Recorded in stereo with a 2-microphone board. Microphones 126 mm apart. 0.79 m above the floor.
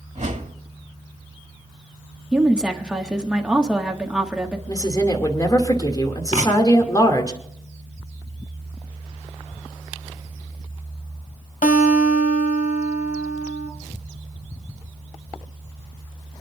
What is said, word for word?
Human sacrifices might also have been offered up. And Missus Innet would never forgive you, and society at large.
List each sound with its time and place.
0.1 s a whoosh: 65° right (ahead or behind), 1.8 m
2.3 s a woman speaking: 5° right (ahead or behind), 1.6 m
4.7 s a woman speaking: 30° left (ahead or behind), 2.5 m
6.3 s writing: 55° left (ahead or behind), 4.5 m
11.6 s a guitar: 80° left, 2 m